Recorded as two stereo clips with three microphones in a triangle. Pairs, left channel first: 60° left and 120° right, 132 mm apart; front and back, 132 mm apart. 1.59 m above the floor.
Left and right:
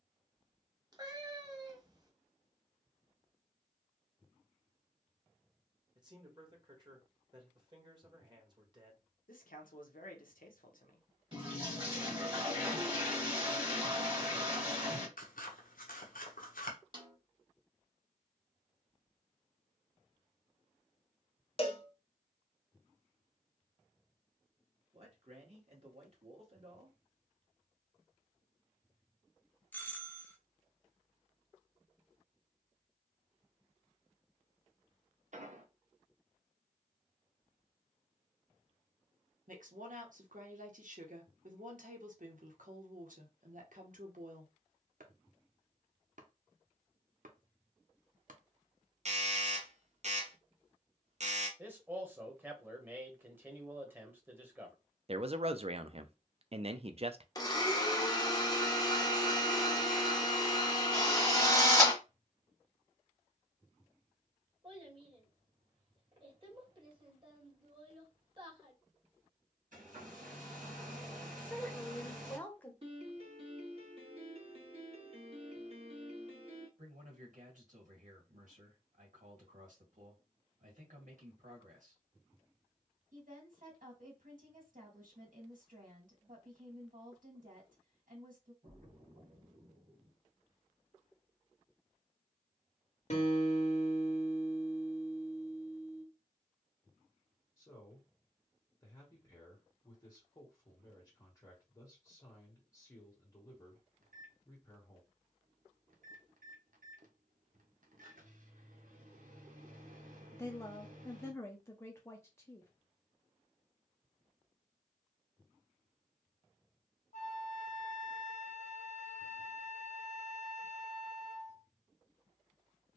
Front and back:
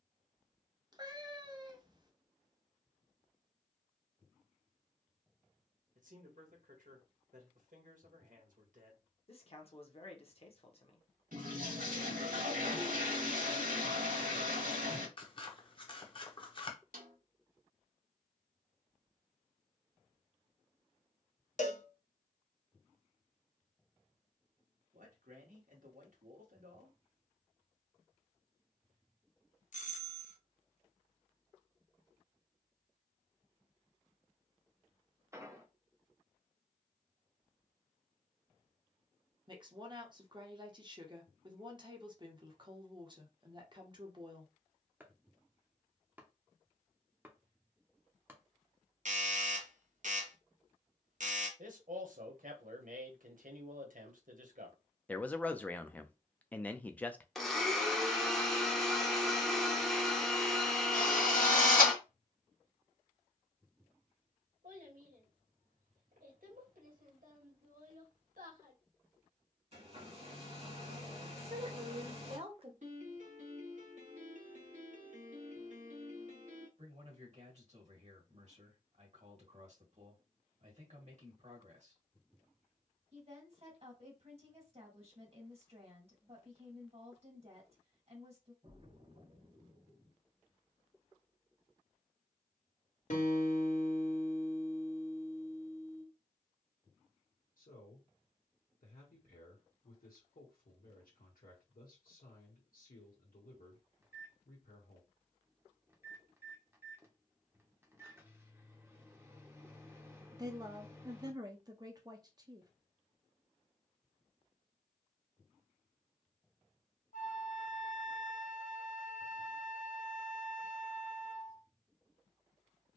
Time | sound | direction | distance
0.9 | a cat meowing | 150° right | 0.9 m
6.0 | a man speaking | 175° right | 1.7 m
9.3 | a man speaking | 45° left | 1.0 m
11.3 | a toilet flushing | 175° right | 2 m
15.2 | scissors | 55° left | 0.9 m
16.9 | a snare drum | 175° right | 1.1 m
21.6 | a cowbell | 15° left | 0.9 m
24.9 | a man speaking | 165° right | 1.7 m
29.7 | a doorbell | 20° right | 0.7 m
35.3 | an explosion | 115° right | 0.7 m
39.5 | a woman speaking | 125° right | 1.1 m
45.0 | chopping | 105° right | 0.8 m
49.0 | a doorbell | 155° right | 1.0 m
51.6 | a man speaking | 165° left | 1.2 m
55.1 | a man speaking | 75° right | 0.5 m
57.4 | a blender | 85° left | 1.0 m
60.9 | a drill | 10° right | 1.8 m
64.6 | a child speaking | 175° right | 1.9 m
69.7 | a hair dryer | 135° right | 2.5 m
71.4 | a woman speaking | 135° left | 0.9 m
72.8 | a piano | 165° right | 1.8 m
76.8 | a man speaking | 145° right | 2 m
83.1 | a woman speaking | 140° right | 2 m
88.6 | a splash | 140° right | 2 m
93.1 | a guitar | 25° left | 1.5 m
97.6 | a man speaking | 10° right | 1.5 m
104.0 | a microwave | 105° right | 0.9 m
110.3 | a woman speaking | 125° left | 0.6 m
117.1 | a flute | 25° left | 0.9 m